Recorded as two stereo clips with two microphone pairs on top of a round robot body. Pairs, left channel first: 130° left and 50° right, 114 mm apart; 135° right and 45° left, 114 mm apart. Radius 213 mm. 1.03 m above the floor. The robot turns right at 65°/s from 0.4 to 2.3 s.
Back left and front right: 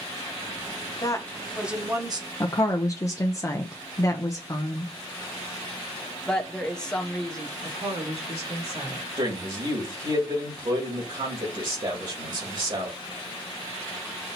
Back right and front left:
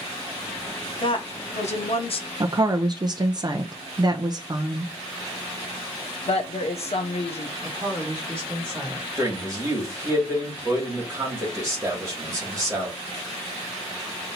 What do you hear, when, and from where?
1.0 s a woman speaking: 175° right, 0.9 m; by 2.3 s 90° right, 0.9 m
2.4 s a woman speaking: 85° left, 0.7 m
6.3 s a woman speaking: 145° right, 0.6 m
7.6 s a woman speaking: 20° right, 3 m
9.2 s a man speaking: 10° right, 2 m